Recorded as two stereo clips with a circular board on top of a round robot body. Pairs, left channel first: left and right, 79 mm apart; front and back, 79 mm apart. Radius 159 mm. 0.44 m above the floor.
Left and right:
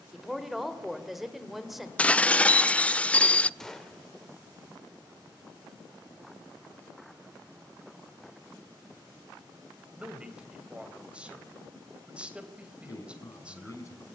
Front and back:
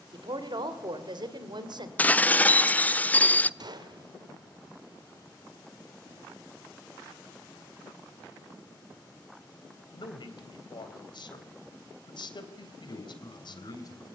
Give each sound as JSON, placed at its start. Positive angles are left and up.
{"t": 0.1, "sound": "a woman speaking", "azimuth_deg": 180, "distance_m": 2.5}
{"t": 2.0, "sound": "dishes clattering", "azimuth_deg": 40, "distance_m": 0.7}
{"t": 3.6, "sound": "a gunshot", "azimuth_deg": 170, "distance_m": 2.5}
{"t": 9.9, "sound": "a man speaking", "azimuth_deg": -15, "distance_m": 3.5}
{"t": 12.9, "sound": "a man speaking", "azimuth_deg": 40, "distance_m": 5.5}